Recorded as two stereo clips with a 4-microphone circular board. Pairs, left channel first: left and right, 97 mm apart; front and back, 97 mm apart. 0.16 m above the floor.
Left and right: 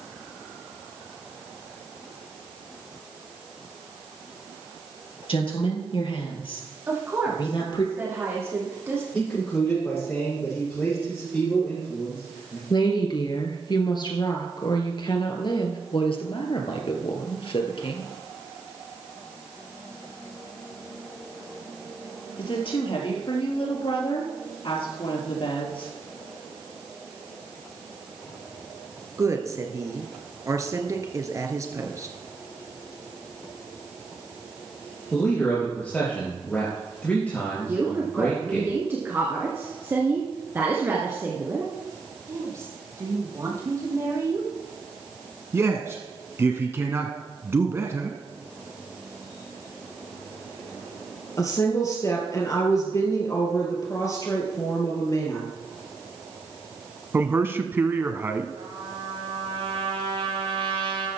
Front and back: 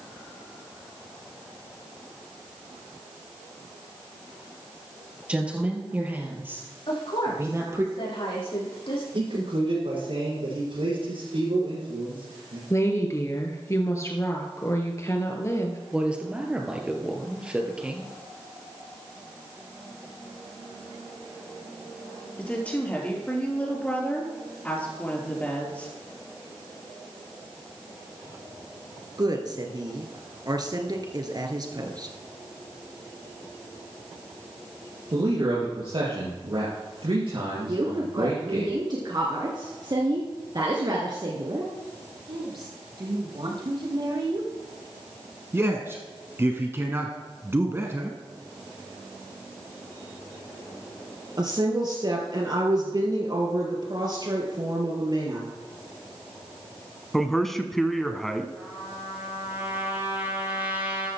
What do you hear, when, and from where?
5.3 s a woman speaking: 100° left, 3.5 m; by 7.9 s 125° left, 4 m
6.9 s a woman speaking: 25° right, 7 m
9.1 s a man speaking: 170° left, 7 m
12.7 s a woman speaking: 55° left, 2.5 m
15.9 s a man speaking: 100° left, 2.5 m
22.4 s a woman speaking: 75° left, 4.5 m
29.2 s a woman speaking: 140° right, 2.5 m
35.1 s a man speaking: 165° left, 3.5 m
37.7 s a woman speaking: 150° right, 2 m
42.3 s a woman speaking: 145° right, 5 m
45.5 s a man speaking: 135° right, 1.2 m
51.4 s a woman speaking: 140° left, 3.5 m
57.1 s a man speaking: 80° right, 1.1 m
58.6 s a trumpet: 110° right, 4 m